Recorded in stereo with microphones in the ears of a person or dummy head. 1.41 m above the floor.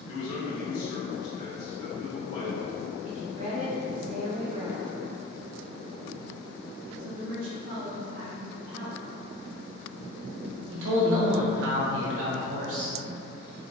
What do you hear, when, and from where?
0.1 s a man speaking: 80° left, 0.8 m
3.0 s a woman speaking: 35° right (ahead or behind), 0.6 m
7.0 s a woman speaking: 75° right (ahead or behind), 1.1 m
10.7 s a man speaking: 80° right, 1.1 m